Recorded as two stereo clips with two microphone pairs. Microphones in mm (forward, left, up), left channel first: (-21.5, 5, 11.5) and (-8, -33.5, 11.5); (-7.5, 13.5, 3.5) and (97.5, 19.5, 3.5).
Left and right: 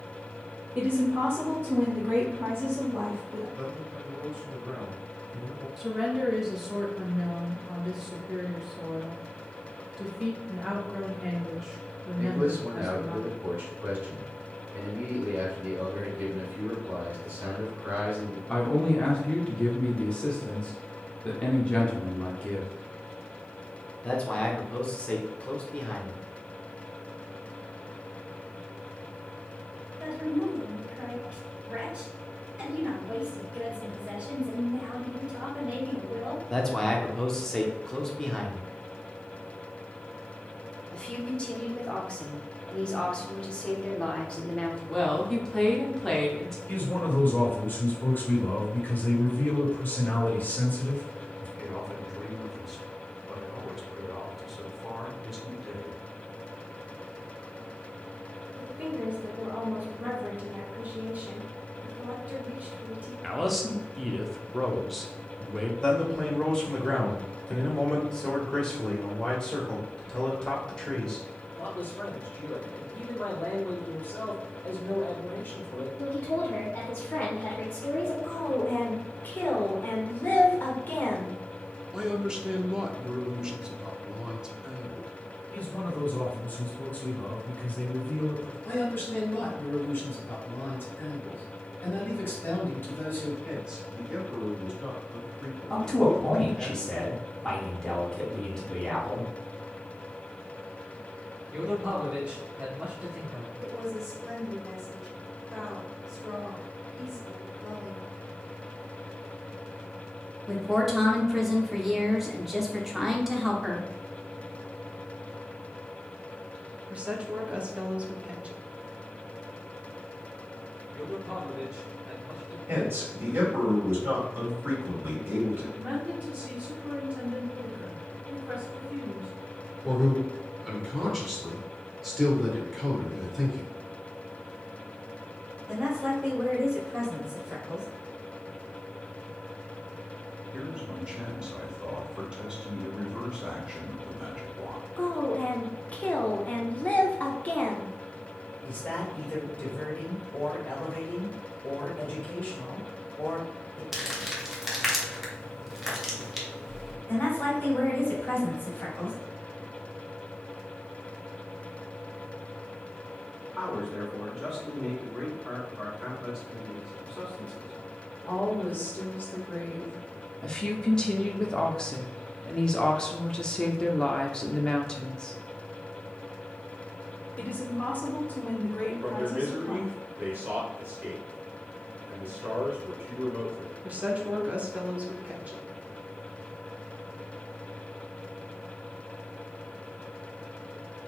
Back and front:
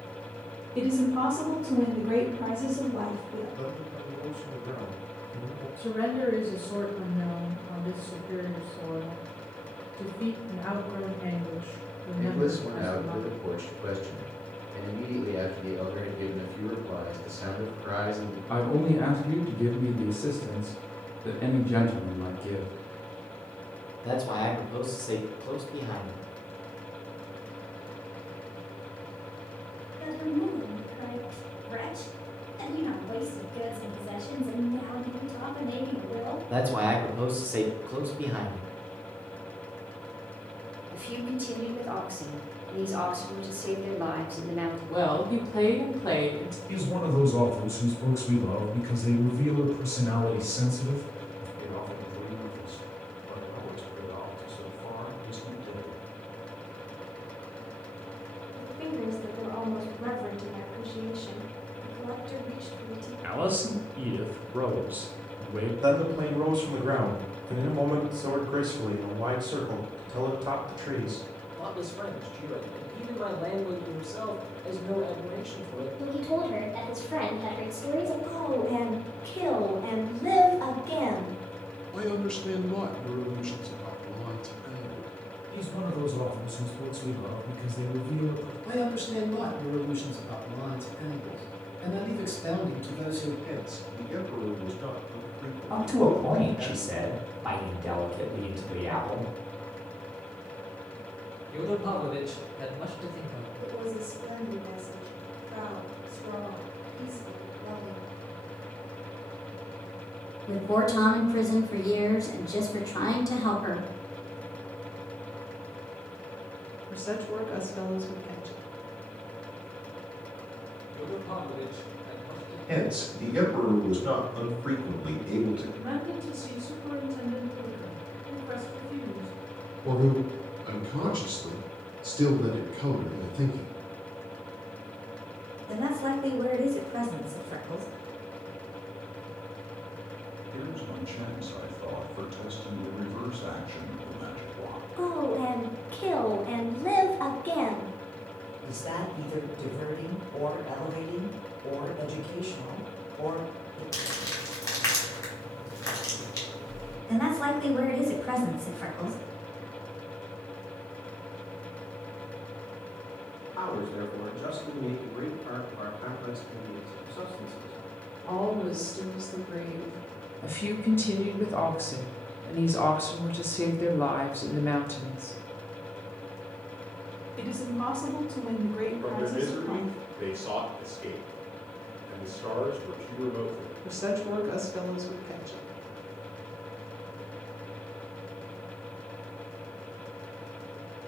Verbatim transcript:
It is impossible to win the great prizes of life without. Surrender is a sword unknown on this superior soil. Defeat an outgrown anguish. Nicholas went out into the porch to question, and immediately after the elder had given a few replies, the sound of cries and... I only ask you to give me the assistance that any gentleman might give. That's why I propose to stay close behind him. Let her move him, cried Wretch. Have you not wasted goods and possessions, and now you talk of making a will? That's why I propose to stay close behind him. A few continued with oxen, and these oxen were to save their lives in the mountain. Well, he played and played. He's one of those authors whose books we love because they reveal a personality sensitive. They often dream of this, but always put it off to so far distant day. The fingers that were almost reverent in their appreciation, the collector reached for the tea. Alice and Edith rose and waved. Then the plane rose from the ground, and in a moment soared gracefully in a wide circle till it topped the trees. Thoughtless French, Judah, and even my landlady himself has no admiration for it. Well, he told her that his friend had heard stories of go and kill and live again. I understand not your illusions about want and He's one of those authors whose books we love because they reveal a... I understand not your illusions about want and and I leave expounding to those who hits. The emperor was not unfrequent. Up to a point, she said, biting delicately into the apple. Fyodor Pavlovich had much to think of. It was a splendid message, proud, strong, peaceful, loving. With poor Tom in prison for years and just for trying to help her. For such work us fellows would catch. Fyodor Pavlovich had much to Hence, the emperor was not unfrequently able to commanded to see Superintendent Baker, request refused. Or who, unconsciously, still let it color their thinking. Then that's likely where it is at present, said Freckles. Here's one chance, I thought, for testing the reverse action of the magic wand. Go and kill and live again. Is that either diverting, or elevating, or educational, or... Then that's likely where it is at present, said Freckles. Powers, therefore, justly make a great part of our complex communities of substances. All was still as the grave. A few continued with oxen, and these oxen were to save their lives in the mountains. It is impossible to win the great prizes. From their misery, they sought escape, and the stars were too remote for them. For such work, us fellows would catch it.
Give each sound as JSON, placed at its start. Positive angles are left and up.
{"t": 0.8, "sound": "a woman speaking", "azimuth_deg": -70, "distance_m": 1.4}
{"t": 3.5, "sound": "a man speaking", "azimuth_deg": -135, "distance_m": 2.0}
{"t": 5.8, "sound": "a woman speaking", "azimuth_deg": -135, "distance_m": 1.0}
{"t": 12.2, "sound": "a man speaking", "azimuth_deg": -50, "distance_m": 1.6}
{"t": 18.5, "sound": "a man speaking", "azimuth_deg": 130, "distance_m": 0.9}
{"t": 24.0, "sound": "a man speaking", "azimuth_deg": 155, "distance_m": 1.0}
{"t": 30.0, "sound": "a woman speaking", "azimuth_deg": -130, "distance_m": 1.8}
{"t": 36.5, "sound": "a man speaking", "azimuth_deg": 50, "distance_m": 0.9}
{"t": 40.9, "sound": "a woman speaking", "azimuth_deg": 65, "distance_m": 1.0}
{"t": 44.9, "sound": "a woman speaking", "azimuth_deg": 175, "distance_m": 1.1}
{"t": 46.7, "sound": "a man speaking", "azimuth_deg": 125, "distance_m": 1.8}
{"t": 51.6, "sound": "a man speaking", "azimuth_deg": -160, "distance_m": 1.2}
{"t": 58.6, "sound": "a woman speaking", "azimuth_deg": -95, "distance_m": 1.3}
{"t": 63.2, "sound": "a man speaking", "azimuth_deg": 20, "distance_m": 0.7}
{"t": 65.8, "sound": "a man speaking", "azimuth_deg": 45, "distance_m": 1.6}
{"t": 71.6, "sound": "a man speaking", "azimuth_deg": 90, "distance_m": 1.5}
{"t": 76.0, "sound": "a woman speaking", "azimuth_deg": 90, "distance_m": 1.1}
{"t": 78.2, "sound": "a woman speaking", "azimuth_deg": 125, "distance_m": 1.4}
{"t": 81.9, "sound": "a man speaking", "azimuth_deg": -95, "distance_m": 0.7}
{"t": 85.5, "sound": "a man speaking", "azimuth_deg": 150, "distance_m": 2.0}
{"t": 88.7, "sound": "a man speaking", "azimuth_deg": 115, "distance_m": 2.0}
{"t": 93.4, "sound": "a man speaking", "azimuth_deg": -60, "distance_m": 1.3}
{"t": 95.7, "sound": "a man speaking", "azimuth_deg": 70, "distance_m": 1.3}
{"t": 101.5, "sound": "a man speaking", "azimuth_deg": -85, "distance_m": 1.0}
{"t": 103.6, "sound": "a woman speaking", "azimuth_deg": 15, "distance_m": 1.7}
{"t": 110.5, "sound": "a woman speaking", "azimuth_deg": -150, "distance_m": 0.9}
{"t": 116.9, "sound": "a woman speaking", "azimuth_deg": -110, "distance_m": 0.8}
{"t": 120.9, "sound": "a man speaking", "azimuth_deg": -135, "distance_m": 1.5}
{"t": 122.7, "sound": "a man speaking", "azimuth_deg": -70, "distance_m": 2.5}
{"t": 125.8, "sound": "a woman speaking", "azimuth_deg": -45, "distance_m": 1.0}
{"t": 129.8, "sound": "a man speaking", "azimuth_deg": 15, "distance_m": 1.9}
{"t": 135.7, "sound": "a woman speaking", "azimuth_deg": 0, "distance_m": 2.0}
{"t": 140.5, "sound": "a man speaking", "azimuth_deg": -5, "distance_m": 1.6}
{"t": 145.0, "sound": "a woman speaking", "azimuth_deg": 120, "distance_m": 0.8}
{"t": 148.6, "sound": "a woman speaking", "azimuth_deg": 155, "distance_m": 1.9}
{"t": 153.9, "sound": "crumpling", "azimuth_deg": -150, "distance_m": 1.3}
{"t": 157.1, "sound": "a woman speaking", "azimuth_deg": 95, "distance_m": 2.5}
{"t": 163.6, "sound": "a man speaking", "azimuth_deg": -150, "distance_m": 2.0}
{"t": 168.2, "sound": "a woman speaking", "azimuth_deg": 105, "distance_m": 1.7}
{"t": 170.4, "sound": "a woman speaking", "azimuth_deg": 140, "distance_m": 0.7}
{"t": 177.4, "sound": "a woman speaking", "azimuth_deg": 105, "distance_m": 1.1}
{"t": 179.0, "sound": "a man speaking", "azimuth_deg": -60, "distance_m": 1.7}
{"t": 183.8, "sound": "a woman speaking", "azimuth_deg": -40, "distance_m": 1.0}